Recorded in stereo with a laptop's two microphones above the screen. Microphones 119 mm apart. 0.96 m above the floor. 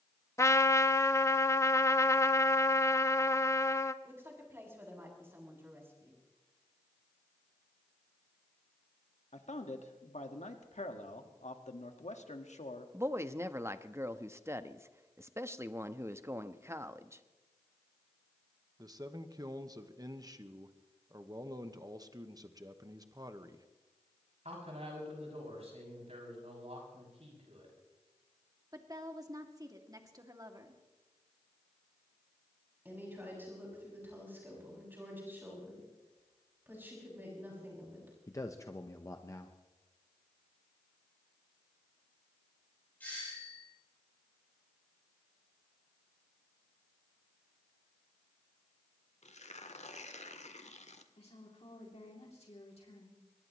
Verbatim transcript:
Looks like a place where there might be someone to rescue. I found it by the ninth parallel off the northwestern shore. Boys never like a girl who studies, especially one who is going to college. The seven kilns of Enshu are well known to all students of Japanese pottery. How can I open the door, seeing that there is no lock nor key to it? But Bella was not seated next to her lover. Amy tried to look through the telescope over George's shoulder, but she could make nothing of it. He does trouble me a lot now. I shall look forward very much to your return.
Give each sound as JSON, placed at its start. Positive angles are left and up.
{"t": 0.4, "sound": "a trumpet", "side_deg": 25, "distance_m": 0.7}
{"t": 4.0, "sound": "a woman speaking", "side_deg": -20, "distance_m": 7.0}
{"t": 9.3, "sound": "a man speaking", "side_deg": 80, "distance_m": 1.6}
{"t": 12.9, "sound": "a woman speaking", "side_deg": -20, "distance_m": 1.0}
{"t": 18.8, "sound": "a man speaking", "side_deg": -30, "distance_m": 1.1}
{"t": 24.4, "sound": "a man speaking", "side_deg": -65, "distance_m": 6.5}
{"t": 28.7, "sound": "a woman speaking", "side_deg": -30, "distance_m": 2.0}
{"t": 32.9, "sound": "a woman speaking", "side_deg": -20, "distance_m": 6.0}
{"t": 38.3, "sound": "a man speaking", "side_deg": 25, "distance_m": 0.8}
{"t": 43.0, "sound": "a doorbell", "side_deg": 15, "distance_m": 9.0}
{"t": 49.2, "sound": "tearing paper", "side_deg": 70, "distance_m": 1.1}
{"t": 51.2, "sound": "a woman speaking", "side_deg": 60, "distance_m": 2.5}